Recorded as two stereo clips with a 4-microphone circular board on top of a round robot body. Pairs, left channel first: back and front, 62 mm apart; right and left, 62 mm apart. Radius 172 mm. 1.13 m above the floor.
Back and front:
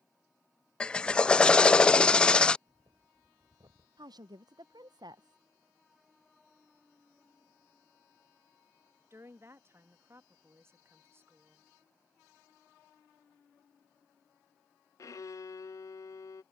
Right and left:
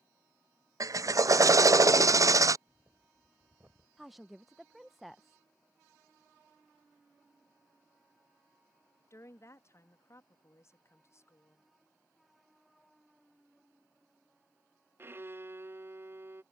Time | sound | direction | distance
0.8 | a drill | 110° left | ?
2.7 | breathing | 25° left | ?
4.0 | a woman speaking | straight ahead | ?
9.1 | a woman speaking | 45° right | ?
15.0 | a violin | 145° left | ?